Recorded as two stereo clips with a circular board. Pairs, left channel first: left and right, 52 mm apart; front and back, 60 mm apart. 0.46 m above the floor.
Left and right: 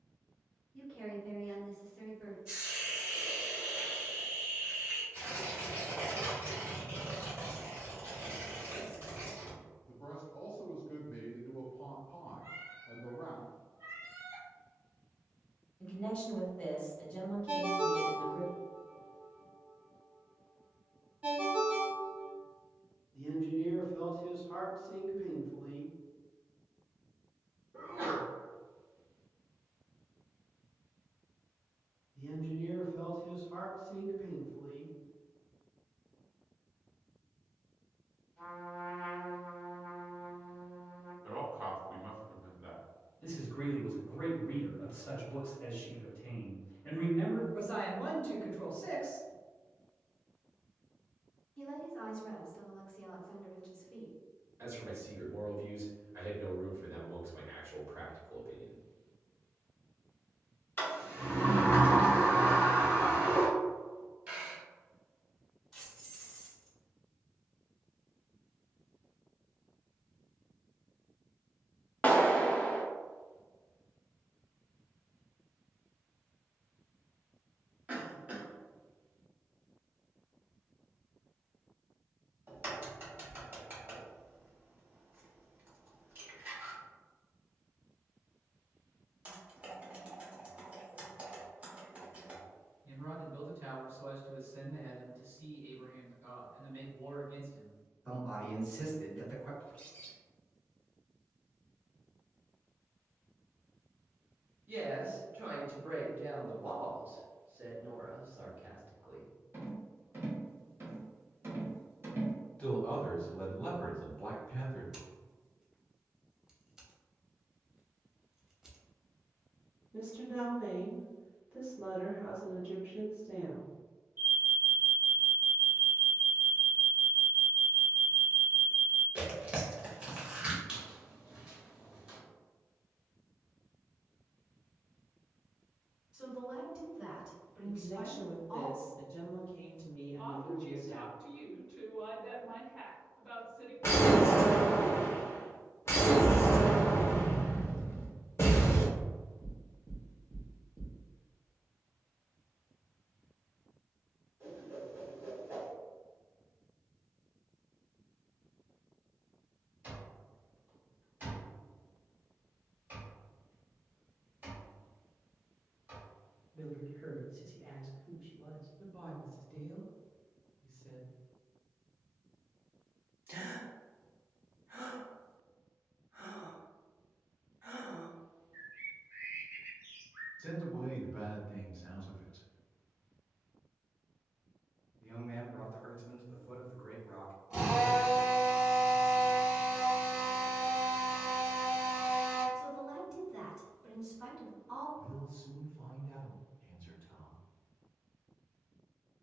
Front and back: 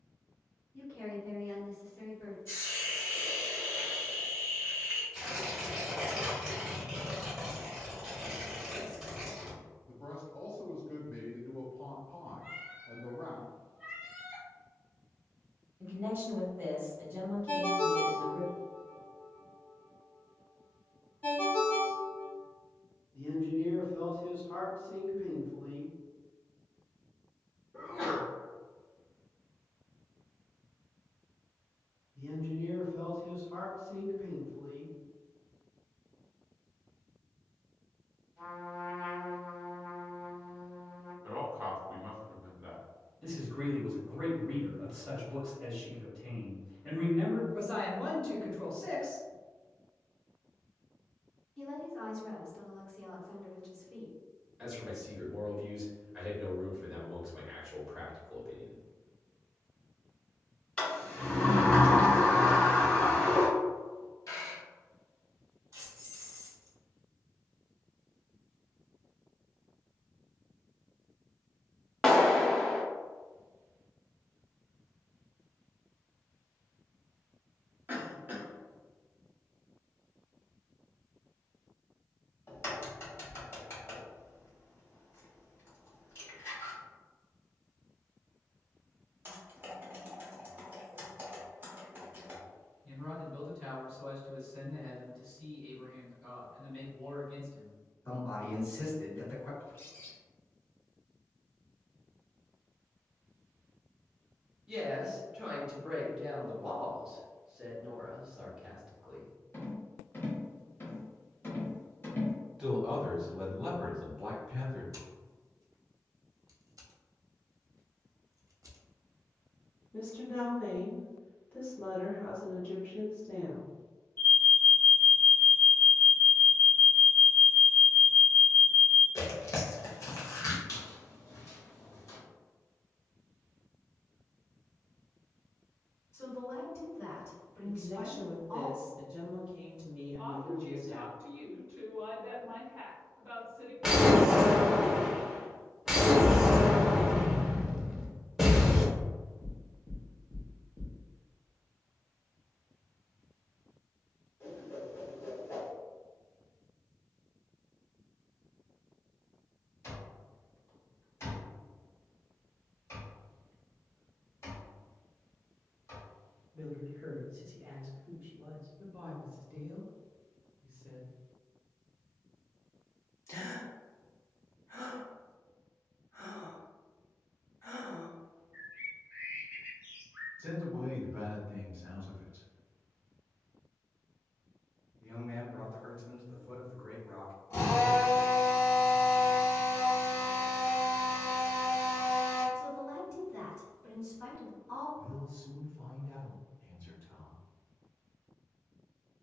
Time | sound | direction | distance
0.7 | a woman speaking | 5° left | 1.1 m
2.5 | a hiss | 20° right | 1.9 m
5.1 | tearing paper | 100° right | 1.8 m
9.9 | a man speaking | 40° left | 1.2 m
12.4 | a cat meowing | 100° right | 1.7 m
15.8 | a woman speaking | 150° left | 0.9 m
17.5 | a ringtone | 45° right | 0.5 m
23.1 | a man speaking | 10° left | 1.0 m
27.7 | a sneeze | 90° right | 1.1 m
32.1 | a man speaking | 10° left | 1.4 m
38.4 | a trumpet | 115° left | 1.2 m
41.2 | a man speaking | 135° right | 1.0 m
43.2 | a man speaking | 60° left | 1.4 m
47.5 | a woman speaking | 60° left | 1.0 m
51.6 | a woman speaking | 40° left | 1.0 m
54.6 | a man speaking | 100° right | 1.4 m
60.8 | a sliding door | 65° left | 1.4 m
64.3 | a dropped coin | 25° right | 1.6 m
65.7 | keys jangling | 175° left | 1.2 m
72.0 | a clap | 75° left | 0.5 m
77.9 | a cough | 140° right | 1.1 m
82.5 | a crack | 45° right | 1.4 m
89.2 | typing on a keyboard | 140° right | 0.8 m
92.8 | a man speaking | 80° right | 1.7 m
98.0 | a man speaking | 5° left | 1.8 m
99.6 | a bird | 35° left | 0.7 m
104.7 | a woman speaking | 105° right | 1.1 m
109.5 | a rattle | 50° right | 0.9 m
112.6 | a man speaking | 115° left | 1.2 m
114.9 | scissors | 170° right | 0.6 m
119.9 | a woman speaking | 45° right | 0.9 m
124.2 | an alarm | 60° right | 1.2 m
129.2 | tearing paper | 25° right | 0.8 m
130.7 | a squeak | 15° right | 1.0 m
136.1 | a woman speaking | 20° right | 1.9 m
137.7 | a woman speaking | 115° left | 0.8 m
140.2 | a woman speaking | 175° right | 1.2 m
143.8 | an explosion | 95° left | 0.6 m
149.0 | knocking | 20° right | 1.1 m
154.4 | a whoosh | 45° right | 1.2 m
159.8 | an alarm clock | 35° right | 1.3 m
166.5 | a man speaking | 170° right | 0.8 m
168.8 | a woman speaking | 150° left | 1.0 m
173.3 | a gasp | 40° right | 1.1 m
178.5 | a bird | 120° right | 0.9 m
180.4 | a man speaking | 150° left | 0.9 m
185.0 | a man speaking | 125° right | 1.4 m
187.5 | a drill | 15° right | 1.4 m
192.6 | a woman speaking | 10° right | 1.9 m
194.9 | a man speaking | 35° left | 1.6 m